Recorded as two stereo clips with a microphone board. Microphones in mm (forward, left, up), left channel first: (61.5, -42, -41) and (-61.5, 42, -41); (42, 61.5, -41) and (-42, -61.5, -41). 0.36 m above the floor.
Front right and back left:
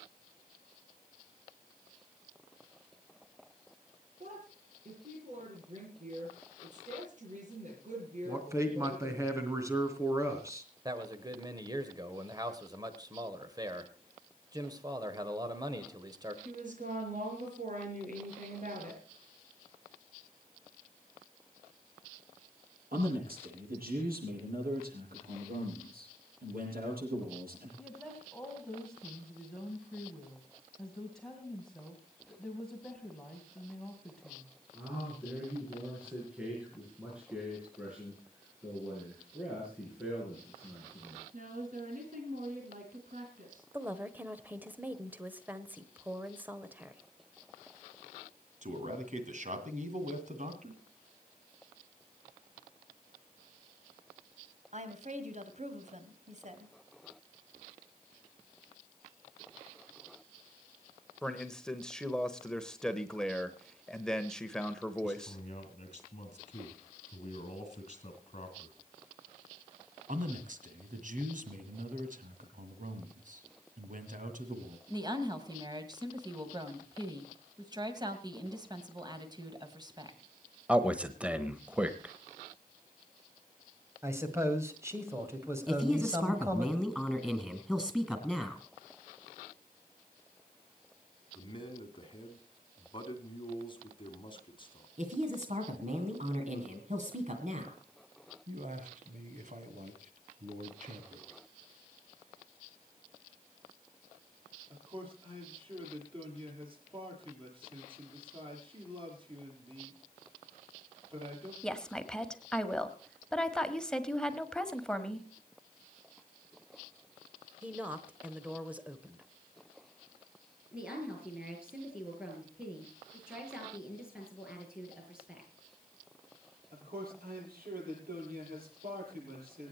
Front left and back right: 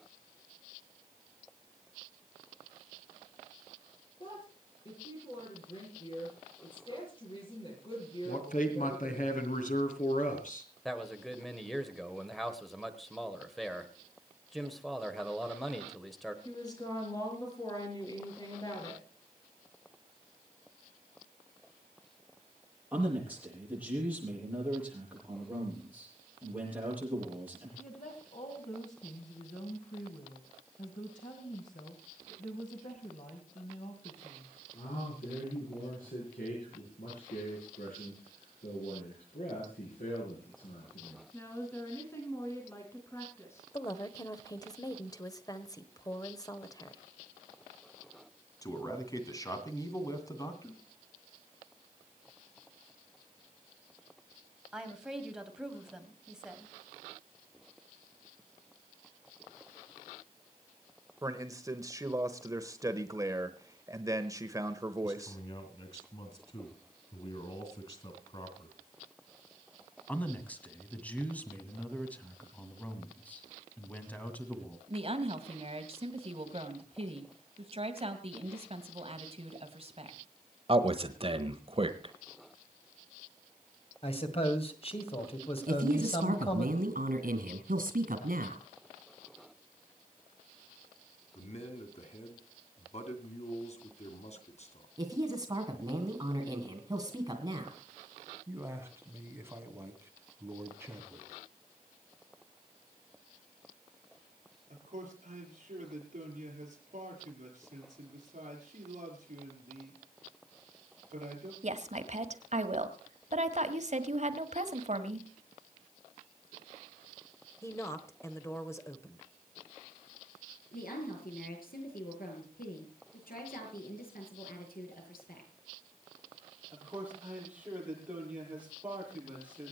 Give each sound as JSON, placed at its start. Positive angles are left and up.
{"t": 4.2, "sound": "a woman speaking", "azimuth_deg": 110, "distance_m": 7.0}
{"t": 8.2, "sound": "a man speaking", "azimuth_deg": 75, "distance_m": 3.0}
{"t": 10.8, "sound": "a man speaking", "azimuth_deg": 145, "distance_m": 1.4}
{"t": 16.4, "sound": "a woman speaking", "azimuth_deg": 120, "distance_m": 6.0}
{"t": 22.9, "sound": "a man speaking", "azimuth_deg": 155, "distance_m": 9.0}
{"t": 27.8, "sound": "a woman speaking", "azimuth_deg": 50, "distance_m": 2.5}
{"t": 34.7, "sound": "a man speaking", "azimuth_deg": 65, "distance_m": 5.5}
{"t": 41.3, "sound": "a woman speaking", "azimuth_deg": 125, "distance_m": 3.0}
{"t": 43.7, "sound": "a woman speaking", "azimuth_deg": 80, "distance_m": 1.0}
{"t": 48.6, "sound": "a man speaking", "azimuth_deg": 120, "distance_m": 2.5}
{"t": 54.7, "sound": "a woman speaking", "azimuth_deg": 150, "distance_m": 2.5}
{"t": 61.2, "sound": "a man speaking", "azimuth_deg": -115, "distance_m": 0.9}
{"t": 65.0, "sound": "a man speaking", "azimuth_deg": 10, "distance_m": 3.0}
{"t": 70.1, "sound": "a man speaking", "azimuth_deg": 135, "distance_m": 2.0}
{"t": 74.9, "sound": "a woman speaking", "azimuth_deg": -160, "distance_m": 2.0}
{"t": 80.7, "sound": "a man speaking", "azimuth_deg": -135, "distance_m": 1.1}
{"t": 84.0, "sound": "a man speaking", "azimuth_deg": 80, "distance_m": 2.0}
{"t": 85.7, "sound": "a woman speaking", "azimuth_deg": -130, "distance_m": 3.0}
{"t": 91.3, "sound": "a man speaking", "azimuth_deg": 20, "distance_m": 2.5}
{"t": 95.0, "sound": "a woman speaking", "azimuth_deg": 175, "distance_m": 2.5}
{"t": 98.5, "sound": "a man speaking", "azimuth_deg": 165, "distance_m": 2.5}
{"t": 104.7, "sound": "a man speaking", "azimuth_deg": -160, "distance_m": 6.0}
{"t": 111.6, "sound": "a woman speaking", "azimuth_deg": -120, "distance_m": 1.4}
{"t": 117.6, "sound": "a woman speaking", "azimuth_deg": 85, "distance_m": 1.2}
{"t": 120.7, "sound": "a woman speaking", "azimuth_deg": 60, "distance_m": 6.0}
{"t": 126.7, "sound": "a man speaking", "azimuth_deg": 155, "distance_m": 9.0}